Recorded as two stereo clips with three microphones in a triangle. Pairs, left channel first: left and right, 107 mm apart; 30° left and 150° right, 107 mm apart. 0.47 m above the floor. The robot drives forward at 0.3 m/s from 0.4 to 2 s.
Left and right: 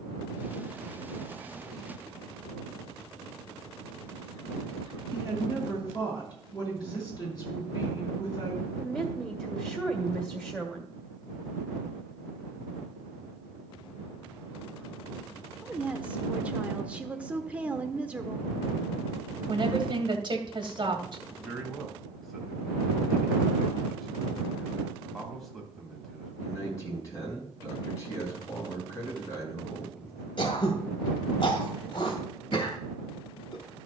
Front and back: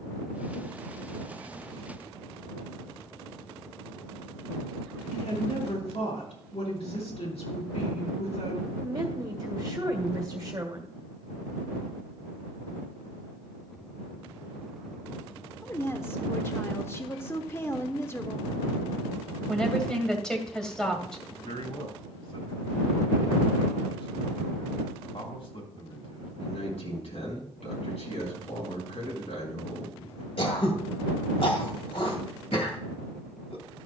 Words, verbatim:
He had never thought what existence would be without... Permit me to assure you, Mister Sherwin. Oh yes, poor child. She looks so pale and miserable. When everything that ticked has stopped. Very well, said I'll slip them into it. In nineteen ten, Doctor T S Palmer credited Idaho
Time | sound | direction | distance
5.1 | a woman speaking | 35° left | 5.5 m
8.8 | a woman speaking | 160° left | 1.6 m
15.6 | a woman speaking | 20° right | 1.0 m
19.5 | a woman speaking | 55° right | 1.9 m
21.4 | a man speaking | straight ahead | 2.5 m
26.4 | a man speaking | 30° left | 4.5 m
30.4 | throat clearing | 55° left | 2 m